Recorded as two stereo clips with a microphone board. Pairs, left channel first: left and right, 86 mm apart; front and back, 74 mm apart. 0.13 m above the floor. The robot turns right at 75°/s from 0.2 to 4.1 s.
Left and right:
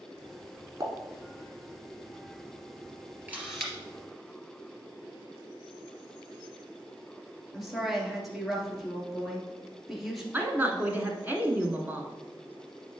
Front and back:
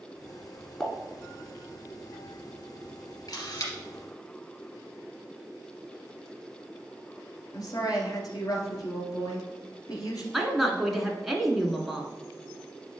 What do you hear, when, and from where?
0.8 s a pop: 70° right, 1.2 m; by 0.9 s 60° right, 1.2 m
3.3 s a camera shutter: 25° right, 3 m; by 3.7 s 10° left, 3 m
7.5 s a woman speaking: 5° right, 2.0 m
10.3 s a woman speaking: 95° right, 1.1 m